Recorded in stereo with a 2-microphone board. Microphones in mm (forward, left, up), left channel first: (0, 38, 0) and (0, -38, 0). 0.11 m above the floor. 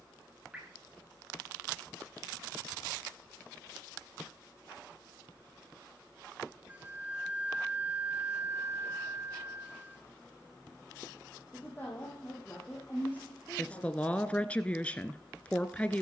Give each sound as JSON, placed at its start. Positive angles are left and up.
{"t": 0.5, "sound": "dripping", "side_deg": -10, "distance_m": 8.0}
{"t": 6.7, "sound": "a flute", "side_deg": -25, "distance_m": 0.9}
{"t": 11.5, "sound": "a woman speaking", "side_deg": 20, "distance_m": 5.0}
{"t": 13.6, "sound": "a woman speaking", "side_deg": 15, "distance_m": 1.1}